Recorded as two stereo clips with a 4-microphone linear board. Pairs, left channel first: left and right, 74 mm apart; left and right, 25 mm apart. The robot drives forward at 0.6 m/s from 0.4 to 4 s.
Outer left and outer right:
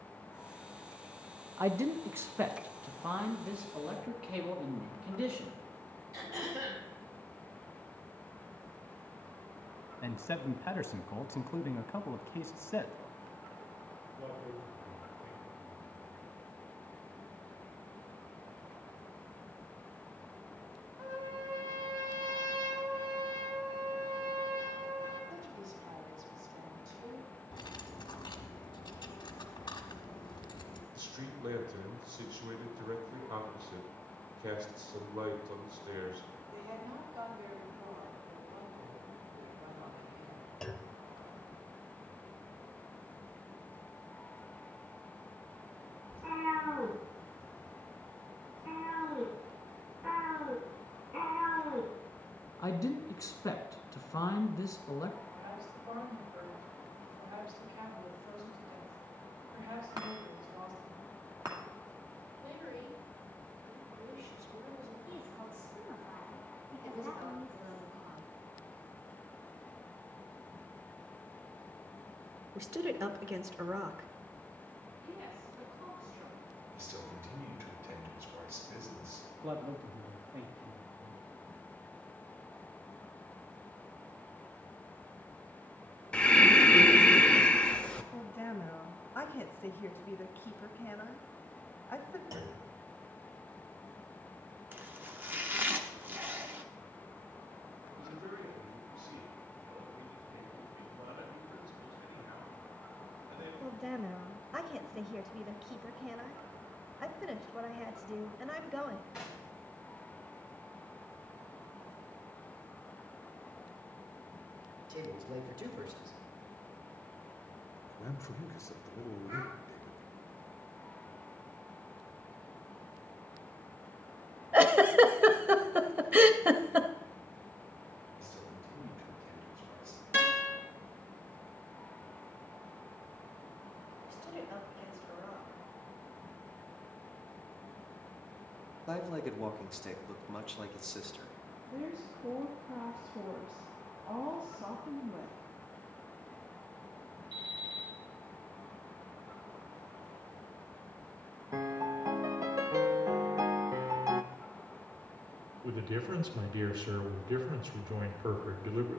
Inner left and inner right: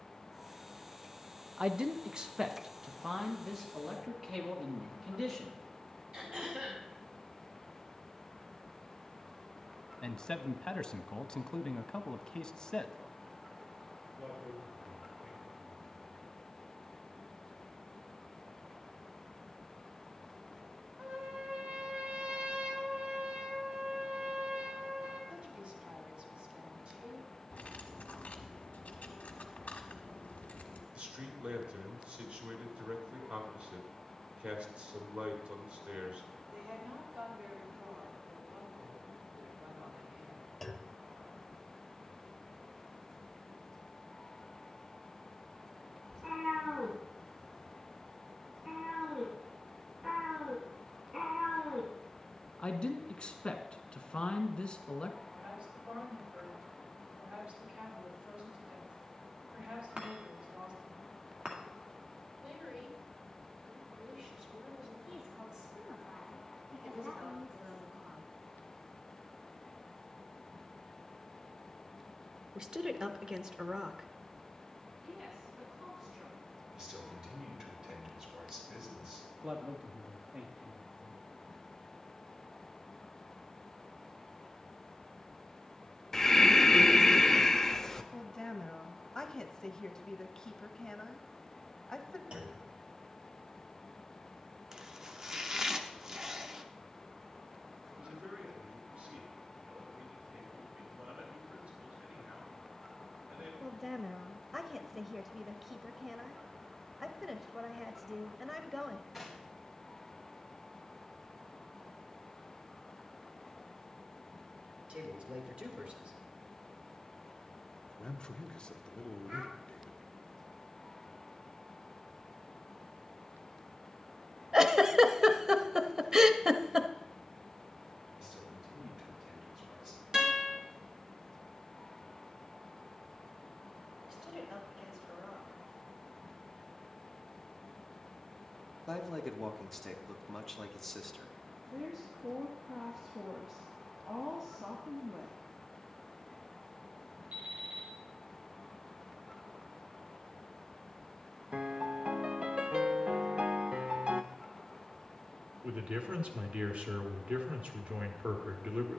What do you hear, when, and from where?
1.6 s a man speaking: 35° right (ahead or behind), 0.6 m; by 5.6 s 15° right (ahead or behind), 1.5 m
6.1 s throat clearing: 50° right (ahead or behind), 4 m
10.0 s a man speaking: 35° left (ahead or behind), 0.6 m
14.2 s a man speaking: 45° right (ahead or behind), 4.5 m
21.0 s a trumpet: 70° right (ahead or behind), 1.5 m
25.3 s a woman speaking: 65° right (ahead or behind), 3 m
27.5 s cutlery clinking: 80° left, 1.5 m
30.9 s a man speaking: 75° right (ahead or behind), 2 m
36.5 s a woman speaking: 70° right (ahead or behind), 4.5 m
40.6 s a clunk: 5° left (ahead or behind), 0.6 m
46.1 s a cat meowing: 30° right (ahead or behind), 6 m
52.6 s a man speaking: 50° left (ahead or behind), 1.3 m
55.3 s a woman speaking: 75° right (ahead or behind), 6.5 m
60.0 s a chime: 65° right (ahead or behind), 2 m
62.4 s a woman speaking: 40° right (ahead or behind), 3.5 m
65.0 s a woman speaking: 25° right (ahead or behind), 7.5 m
66.8 s a woman speaking: 60° right (ahead or behind), 7 m
72.5 s a woman speaking: 40° right (ahead or behind), 0.8 m
75.0 s a woman speaking: 35° right (ahead or behind), 7.5 m
76.7 s a man speaking: 35° right (ahead or behind), 4 m
79.4 s a man speaking: 65° right (ahead or behind), 1.1 m
86.1 s breathing: 15° left (ahead or behind), 0.8 m
88.1 s a woman speaking: 30° left (ahead or behind), 1.0 m
92.3 s a clunk: 50° right (ahead or behind), 1.3 m
94.7 s chopping: 25° right (ahead or behind), 0.8 m
97.9 s a man speaking: 80° right, 4.5 m
103.6 s a woman speaking: 10° right (ahead or behind), 0.6 m
109.1 s knocking: 10° right (ahead or behind), 3 m
114.9 s a man speaking: 75° right (ahead or behind), 3 m
117.9 s a man speaking: 40° left (ahead or behind), 0.9 m
119.3 s a child speaking: 40° right (ahead or behind), 1.1 m
124.5 s a giggle: 25° right (ahead or behind), 0.6 m
128.2 s a man speaking: 35° right (ahead or behind), 6.5 m
130.1 s a guitar: 30° right (ahead or behind), 4 m
134.0 s a woman speaking: 30° right (ahead or behind), 4 m
138.9 s a man speaking: 5° left (ahead or behind), 1.1 m
141.7 s a woman speaking: 20° right (ahead or behind), 1.4 m
147.3 s an alarm clock: 80° right, 6 m
151.5 s a piano: 45° right (ahead or behind), 0.6 m
155.6 s a man speaking: 80° right, 1.5 m